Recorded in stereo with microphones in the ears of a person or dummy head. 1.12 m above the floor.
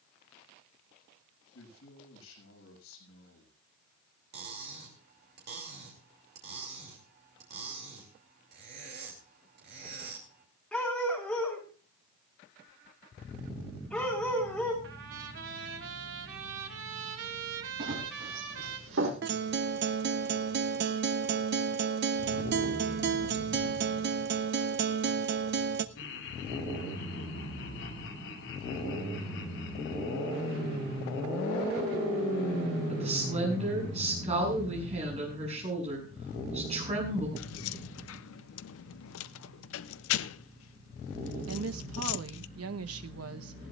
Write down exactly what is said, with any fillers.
It fell a shower of snow. The slender, scholarly hand on her shoulder was trembling. And Miss Polly, young as she was,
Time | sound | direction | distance
1.5 | a man speaking | 80° left | 6.5 m
4.3 | cutlery clinking | 50° right (ahead or behind) | 2.5 m
10.7 | a dog barking | 5° left (ahead or behind) | 4.5 m
14.8 | a trumpet | 75° right (ahead or behind) | 2.5 m
17.8 | running footsteps | 65° right (ahead or behind) | 5 m
19.2 | a guitar | 50° right (ahead or behind) | 0.5 m
25.9 | laughter | 65° left (ahead or behind) | 3 m
32.9 | a woman speaking | 30° right (ahead or behind) | 8.5 m
37.4 | keys jangling | 80° left | 0.5 m
41.5 | a woman speaking | 80° right | 0.9 m